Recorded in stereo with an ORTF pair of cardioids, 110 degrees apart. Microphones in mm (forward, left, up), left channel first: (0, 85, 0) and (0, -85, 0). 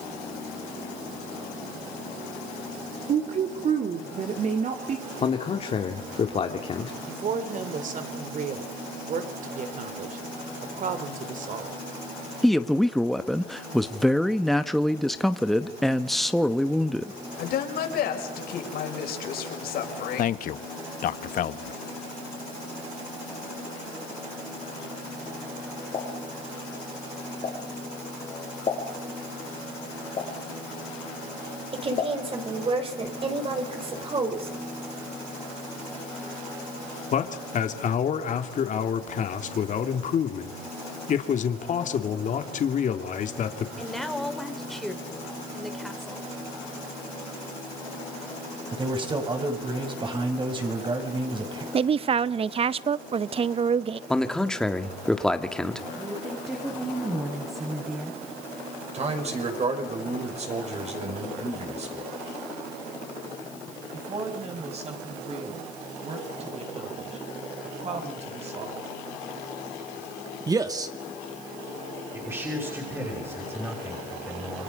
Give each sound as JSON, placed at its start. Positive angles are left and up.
{"t": 3.1, "sound": "a woman speaking", "azimuth_deg": -45, "distance_m": 2.5}
{"t": 5.2, "sound": "a man speaking", "azimuth_deg": 35, "distance_m": 2.0}
{"t": 7.1, "sound": "a woman speaking", "azimuth_deg": -50, "distance_m": 3.5}
{"t": 12.4, "sound": "a man speaking", "azimuth_deg": 0, "distance_m": 1.1}
{"t": 17.4, "sound": "a woman speaking", "azimuth_deg": 70, "distance_m": 6.0}
{"t": 20.2, "sound": "a man speaking", "azimuth_deg": 55, "distance_m": 1.1}
{"t": 25.9, "sound": "a pop", "azimuth_deg": 35, "distance_m": 4.0}
{"t": 31.7, "sound": "a woman speaking", "azimuth_deg": -35, "distance_m": 5.0}
{"t": 37.1, "sound": "a man speaking", "azimuth_deg": 50, "distance_m": 2.5}
{"t": 43.8, "sound": "a woman speaking", "azimuth_deg": 0, "distance_m": 4.0}
{"t": 48.7, "sound": "a man speaking", "azimuth_deg": -30, "distance_m": 6.0}
{"t": 51.7, "sound": "a man speaking", "azimuth_deg": -35, "distance_m": 0.8}
{"t": 54.1, "sound": "a man speaking", "azimuth_deg": 5, "distance_m": 2.0}
{"t": 56.0, "sound": "a woman speaking", "azimuth_deg": -15, "distance_m": 5.0}
{"t": 58.9, "sound": "a man speaking", "azimuth_deg": -40, "distance_m": 6.0}
{"t": 63.9, "sound": "a woman speaking", "azimuth_deg": -40, "distance_m": 6.0}
{"t": 70.5, "sound": "a man speaking", "azimuth_deg": -20, "distance_m": 1.6}
{"t": 72.1, "sound": "a man speaking", "azimuth_deg": -15, "distance_m": 6.5}